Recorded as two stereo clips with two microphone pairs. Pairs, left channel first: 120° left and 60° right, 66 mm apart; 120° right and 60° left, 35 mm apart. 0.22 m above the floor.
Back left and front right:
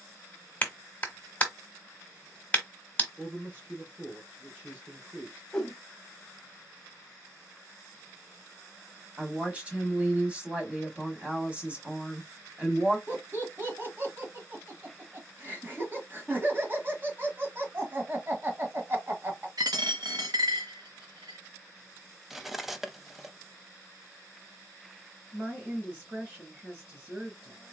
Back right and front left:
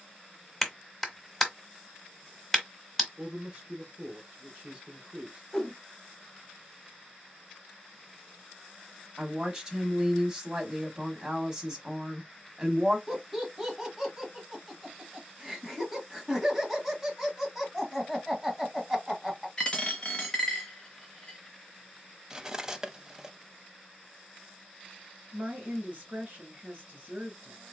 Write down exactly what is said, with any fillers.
or the muscular force which is increased. I watched him leaning slightly upon Alice's arm and walked... My indiscretion has deserved it.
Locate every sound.
0.6 s a clap: 155° left, 1.1 m
3.2 s a man speaking: straight ahead, 2 m
5.5 s a whoosh: straight behind, 0.8 m
9.2 s a woman speaking: straight ahead, 1.2 m
13.1 s laughter: 25° right, 1.6 m
19.6 s a dropped coin: 60° right, 1.0 m
22.3 s cutlery clinking: 30° left, 0.5 m
25.3 s a woman speaking: 5° left, 2.5 m